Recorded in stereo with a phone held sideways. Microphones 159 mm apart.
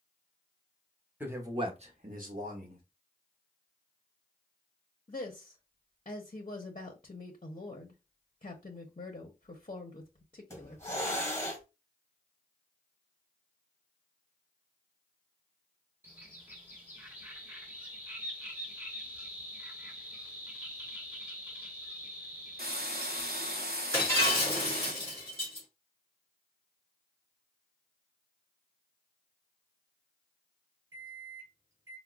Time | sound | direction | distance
1.2 | a man speaking | 10° right (ahead or behind) | 0.9 m
5.1 | a woman speaking | 50° left (ahead or behind) | 0.6 m
10.5 | a hiss | 20° left (ahead or behind) | 1.7 m
16.0 | a bird | 15° right (ahead or behind) | 1.3 m
22.6 | frying | 75° right (ahead or behind) | 0.7 m
23.9 | breaking glass | 15° left (ahead or behind) | 2.5 m
30.9 | a microwave | 15° right (ahead or behind) | 2.5 m